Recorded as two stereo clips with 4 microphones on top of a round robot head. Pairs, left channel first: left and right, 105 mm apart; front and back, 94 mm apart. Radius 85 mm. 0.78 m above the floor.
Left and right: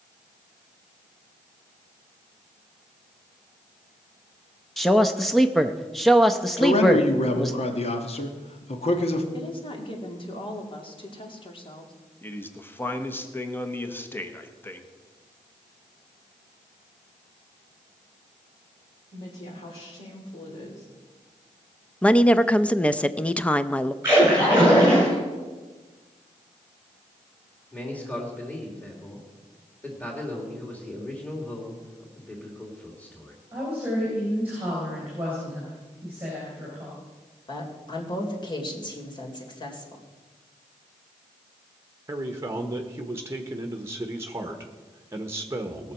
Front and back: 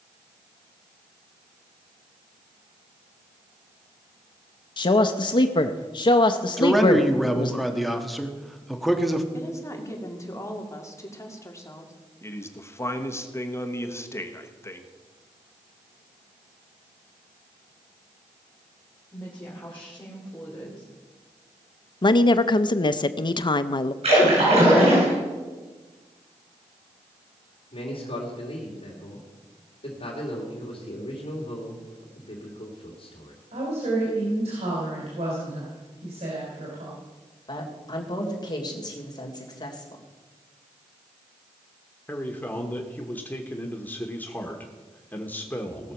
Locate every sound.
4.8 s a man speaking: straight ahead, 0.6 m
6.6 s a man speaking: 90° left, 1.5 m
9.3 s a woman speaking: 60° left, 2.5 m
12.2 s a man speaking: 35° left, 1.2 m
19.1 s a woman speaking: 75° left, 3 m
22.0 s a woman speaking: 15° left, 0.5 m
24.0 s a splash: 165° right, 6 m
27.7 s a man speaking: 15° left, 2.5 m
33.5 s a woman speaking: 165° right, 4 m
37.5 s a woman speaking: 45° left, 2.5 m
42.1 s a man speaking: 50° right, 1.1 m